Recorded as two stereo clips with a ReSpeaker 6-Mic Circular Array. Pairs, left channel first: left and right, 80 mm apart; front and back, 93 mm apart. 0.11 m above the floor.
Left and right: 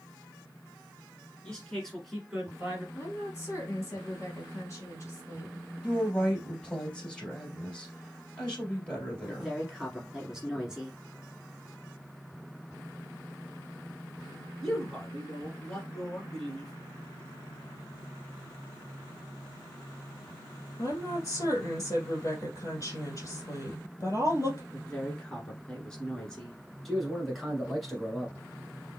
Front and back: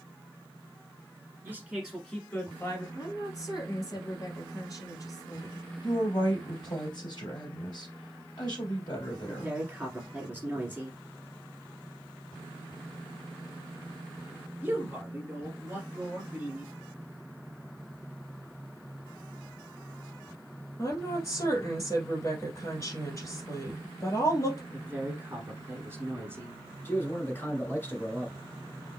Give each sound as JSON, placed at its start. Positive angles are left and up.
{"t": 1.4, "sound": "a man speaking", "azimuth_deg": 155, "distance_m": 1.5}
{"t": 3.0, "sound": "a woman speaking", "azimuth_deg": 45, "distance_m": 2.5}
{"t": 5.8, "sound": "a woman speaking", "azimuth_deg": 15, "distance_m": 2.5}
{"t": 9.3, "sound": "a woman speaking", "azimuth_deg": -155, "distance_m": 1.6}
{"t": 14.6, "sound": "a man speaking", "azimuth_deg": 160, "distance_m": 1.6}
{"t": 20.8, "sound": "a woman speaking", "azimuth_deg": 50, "distance_m": 2.5}
{"t": 24.7, "sound": "a woman speaking", "azimuth_deg": 160, "distance_m": 1.2}
{"t": 26.9, "sound": "a man speaking", "azimuth_deg": 0, "distance_m": 1.6}